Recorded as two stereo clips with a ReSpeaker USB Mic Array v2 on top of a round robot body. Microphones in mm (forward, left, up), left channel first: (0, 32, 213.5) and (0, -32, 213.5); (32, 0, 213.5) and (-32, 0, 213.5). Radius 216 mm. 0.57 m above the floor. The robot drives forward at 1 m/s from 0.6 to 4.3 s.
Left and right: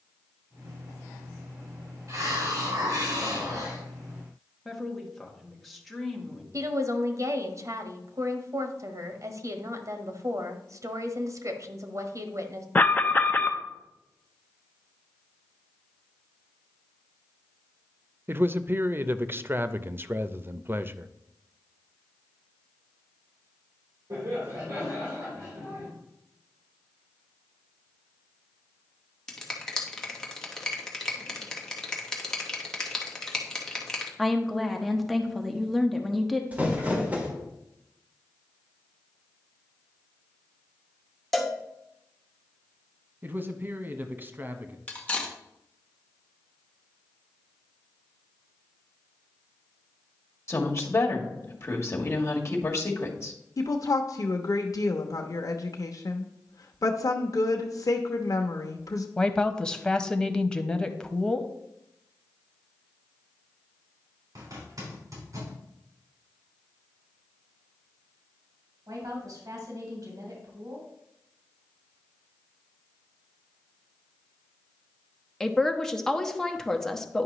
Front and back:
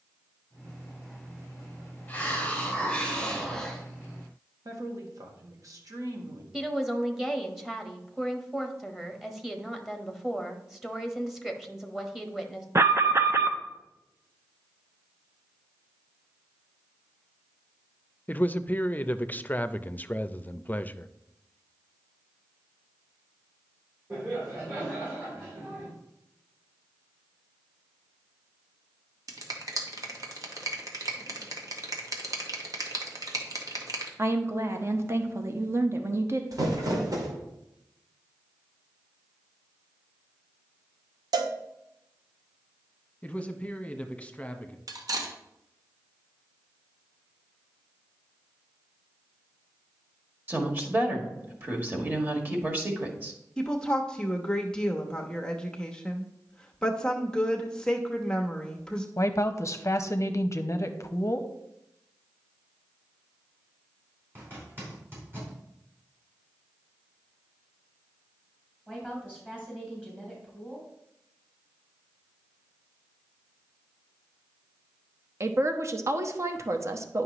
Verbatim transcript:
Tito was only gay and chatty, pouring forth to her, as he had not done before, stories and descriptions of what he had witnessed. It was a period of extravagance rather than pleasure. I am glad and thankful that you learned it when you did. It was a period of extravagance. So much the better. It proves that we know how to keep our secrets. People talk to you a great deal about your education, but some good, sacred memory. Pres- Wipe out this fascinating genetic pool? Wipe out this fascinating genetic pool? A bird which is always flying towards us, but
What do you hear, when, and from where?
2.1 s a hiss: 65° right, 4.5 m; by 3.8 s 85° right, 4 m
4.7 s a woman speaking: 175° left, 2 m
6.5 s a woman speaking: 95° right, 1.5 m
12.8 s an alarm: 145° left, 1.0 m
18.3 s a man speaking: 50° right, 0.7 m
24.1 s laughter: 125° right, 3 m
29.3 s a finger snap: 170° left, 1.7 m
34.2 s a woman speaking: straight behind, 1.2 m
36.5 s crumpling: 160° right, 1.9 m
41.3 s a cowbell: straight behind, 0.7 m
43.2 s a man speaking: 55° right, 1.2 m
44.9 s cutlery clinking: 160° left, 1.2 m
50.5 s a woman speaking: 130° left, 1.9 m
53.6 s a woman speaking: 75° left, 0.9 m
59.2 s a woman speaking: 15° left, 0.8 m
64.3 s a zipper: 120° right, 4 m
68.9 s a woman speaking: 105° right, 3 m
75.4 s a woman speaking: 170° left, 1.1 m